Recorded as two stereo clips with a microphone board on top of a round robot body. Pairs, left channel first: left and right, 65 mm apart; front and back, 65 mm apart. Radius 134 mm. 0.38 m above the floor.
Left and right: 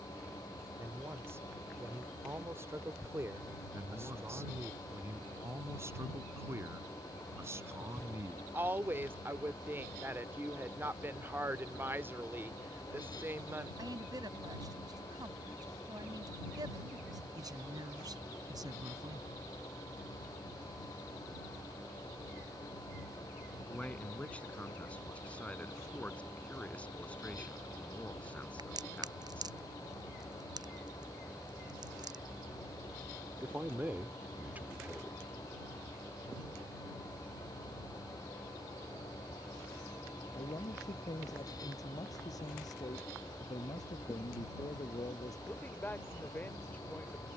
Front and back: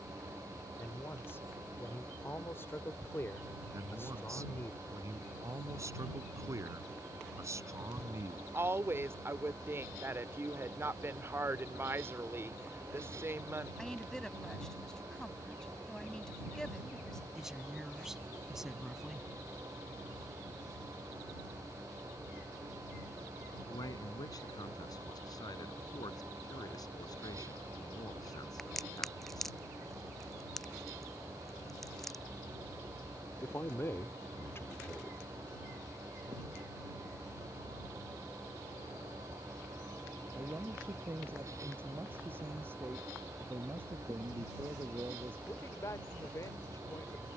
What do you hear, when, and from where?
0.8 s a man speaking: 50° right
3.7 s a man speaking: 140° right
8.5 s a woman speaking: 140° right
13.8 s a woman speaking: 80° right
17.4 s a woman speaking: 95° right
23.7 s a man speaking: 20° left
28.6 s a crack: 85° right
33.4 s a man speaking: 35° right
40.4 s a man speaking: 120° left
45.5 s a man speaking: 30° left